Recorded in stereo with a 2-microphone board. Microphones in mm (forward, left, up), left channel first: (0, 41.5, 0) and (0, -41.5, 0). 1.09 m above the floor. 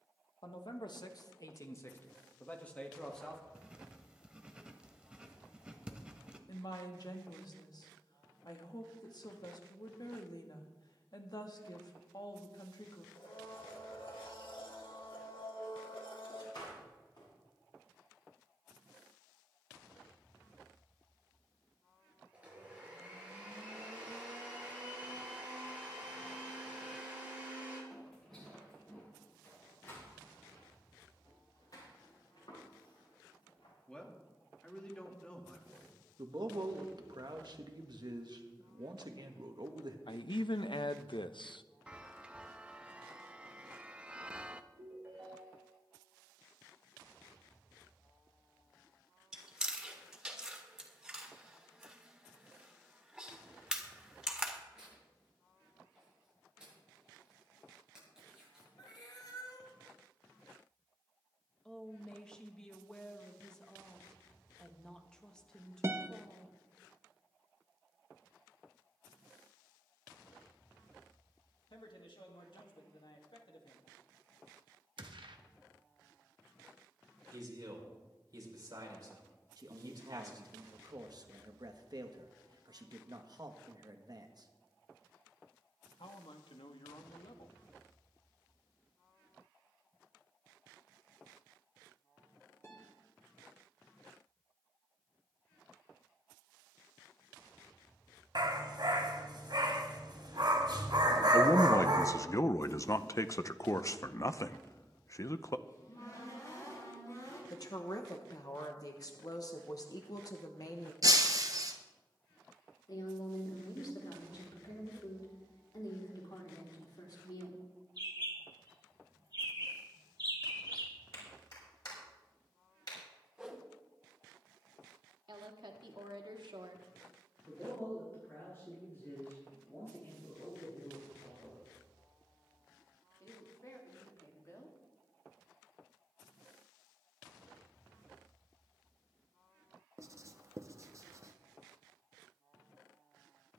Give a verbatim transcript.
On November sixth, eighteen sixty, the legislature of South... In my ingenuousness, I hoped that Sylvester would marry Lena, and thus give all the country good. Well, I really don't know, my boy. The Bobo of the proud city of Ziz once again rode over the... I even add this. Oh, may she be aware of his art, and not trust him too far. Pemberton is showing more judgment than I expected of him. He's ill. He's beside himself. She only passed into her course when her breath failed her, for she did not halt in her advance. How am I to know you're on the level? A woman like Missus Gilroy does not take such a course for nothing. She's a cl- The terrific power of the explosive was equal to the mania. The young woman leaves the cottage to prepare the food, and the youth in the corner to the first meal. Ella cut the orator short. The Bobo of the proud city of Ziz once again rode over the hill of the Buffalo. It isn't fair for you to pay the bill.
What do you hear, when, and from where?
0.4 s a man speaking: 70° left (ahead or behind), 1.4 m; by 3.5 s 5° left (ahead or behind), 2.5 m
3.5 s writing: 15° right (ahead or behind), 1.1 m
6.5 s a woman speaking: 50° left (ahead or behind), 1.5 m
13.2 s a blender: 80° left, 2.5 m
16.6 s a door slam: 65° left (ahead or behind), 7 m
22.3 s a blender: 20° right (ahead or behind), 5.5 m
27.9 s footsteps: centre (ahead or behind), 7 m; by 33.8 s 70° left (ahead or behind), 8.5 m
33.9 s a man speaking: 10° left (ahead or behind), 2 m
36.2 s a man speaking: 60° right (ahead or behind), 1.5 m
40.1 s a man speaking: 75° left (ahead or behind), 0.6 m
41.9 s a chime: 10° right (ahead or behind), 0.6 m
44.8 s a ringtone: 30° right (ahead or behind), 6 m
49.3 s chewing: 5° right (ahead or behind), 1.7 m
54.8 s tearing paper: 10° right (ahead or behind), 7 m
58.8 s a cat meowing: 55° left (ahead or behind), 2.5 m
61.6 s a woman speaking: 10° left (ahead or behind), 1.4 m
65.8 s a guitar: 35° right (ahead or behind), 1.0 m
71.7 s a man speaking: 70° left (ahead or behind), 2 m
75.0 s a gunshot: 75° right (ahead or behind), 1.1 m
77.3 s a man speaking: 50° right (ahead or behind), 3.5 m
79.6 s a man speaking: 50° right (ahead or behind), 1.3 m
86.0 s a man speaking: 85° left, 1.3 m
92.6 s a guitar: 35° left (ahead or behind), 2 m
98.3 s a dog barking: 60° right (ahead or behind), 1.9 m
101.3 s a man speaking: 40° left (ahead or behind), 0.6 m
105.7 s a cupboard door: 45° left (ahead or behind), 5 m
107.5 s a woman speaking: 45° left (ahead or behind), 1.0 m
111.0 s breaking glass: 45° right (ahead or behind), 1.5 m
112.9 s a woman speaking: 55° left (ahead or behind), 3.5 m
118.0 s a bird: 60° right (ahead or behind), 3.5 m
121.1 s a clap: 55° left (ahead or behind), 6.5 m
123.4 s a whoosh: 5° right (ahead or behind), 1.3 m
125.3 s a woman speaking: 65° right (ahead or behind), 1.7 m
127.5 s a man speaking: 25° left (ahead or behind), 6 m
133.2 s a woman speaking: 40° left (ahead or behind), 2.5 m
140.0 s writing: 35° right (ahead or behind), 0.8 m